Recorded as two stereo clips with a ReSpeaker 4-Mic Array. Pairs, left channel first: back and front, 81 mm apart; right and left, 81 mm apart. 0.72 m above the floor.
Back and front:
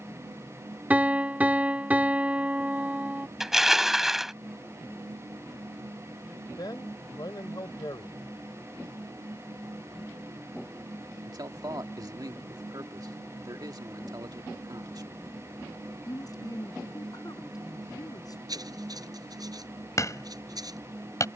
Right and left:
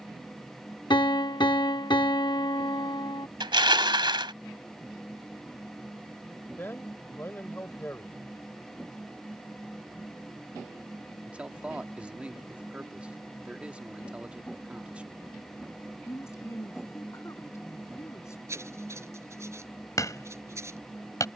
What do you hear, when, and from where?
0.9 s a piano: 70° right
3.4 s crushing: 85° left
6.6 s a man speaking: 150° right
11.2 s a man speaking: 20° left
16.1 s a woman speaking: 140° right
18.5 s writing: 35° left
20.0 s hammering: 135° right